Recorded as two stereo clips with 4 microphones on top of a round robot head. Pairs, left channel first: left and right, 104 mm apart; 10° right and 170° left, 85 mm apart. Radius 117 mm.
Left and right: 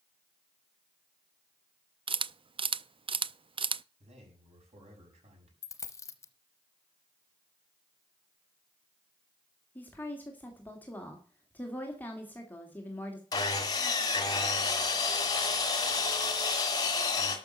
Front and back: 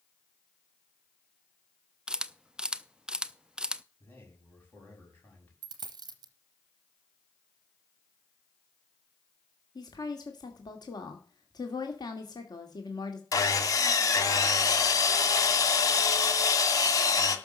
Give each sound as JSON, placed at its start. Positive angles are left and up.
{"t": 2.1, "sound": "a camera shutter", "azimuth_deg": -115, "distance_m": 0.5}
{"t": 4.0, "sound": "a man speaking", "azimuth_deg": -80, "distance_m": 6.5}
{"t": 5.6, "sound": "a dropped coin", "azimuth_deg": 145, "distance_m": 0.7}
{"t": 9.8, "sound": "a woman speaking", "azimuth_deg": 20, "distance_m": 2.5}
{"t": 13.3, "sound": "sawing", "azimuth_deg": 35, "distance_m": 2.0}